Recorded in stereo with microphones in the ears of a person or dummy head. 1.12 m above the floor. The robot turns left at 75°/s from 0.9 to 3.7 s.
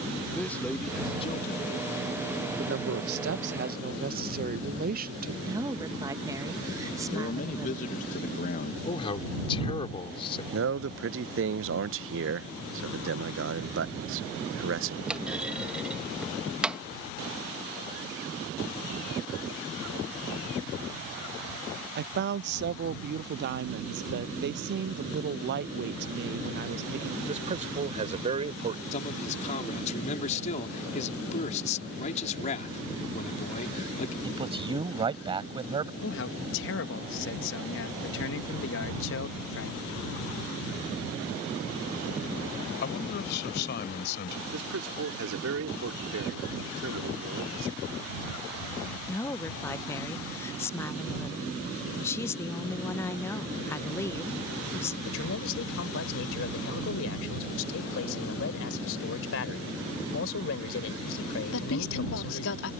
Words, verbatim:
This lady is joking. The number of steps has no necessary relation to it. No, replied Mary, There are smiling many a little. visitors to the ground. Oh, how terrible, said No, the pretty things aren't here, said the demigod in buttons, caressing me. I found several beautiful diamonds, but they seemed a little lightweight to me when I was picking them. This principle has a very important... Some of his comrades remember still his bursts of righteous wrath when a boy. Like he puts you right back with her. Oh, how terrible, said Sonia, returning from the yard so frightened. I wonder if Sir Simon sent her. This principle has a very important bearing, trembling more emphasis. No, replied Mary, smiling a little. She's the only one I know, I believe. Yes, the tremendously complex nature of the chemical reactions which take place in the lead-acid storage battery also renders it an easy prey. But Beast and Box got up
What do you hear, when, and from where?
0.3 s a man speaking: 170° left; by 1.8 s 100° left
2.6 s a woman speaking: 55° right; by 5.4 s 135° right
5.5 s a woman speaking: 20° right (ahead or behind)
7.1 s a man speaking: 40° left (ahead or behind)
8.8 s a man speaking: 30° left (ahead or behind)
10.5 s a man speaking: 60° right (ahead or behind)
15.1 s a clunk: 5° right (ahead or behind)
21.9 s a woman speaking: 50° right (ahead or behind)
27.3 s a man speaking: 35° right (ahead or behind)
28.9 s a man speaking: 40° left (ahead or behind)
34.2 s a man speaking: 25° right (ahead or behind)
36.0 s a man speaking: 65° left (ahead or behind)
42.8 s a man speaking: 55° left (ahead or behind)
44.5 s a man speaking: 75° right (ahead or behind)
49.1 s a woman speaking: 10° left (ahead or behind)
55.0 s a man speaking: 70° left (ahead or behind)
61.5 s a woman speaking: 70° left (ahead or behind)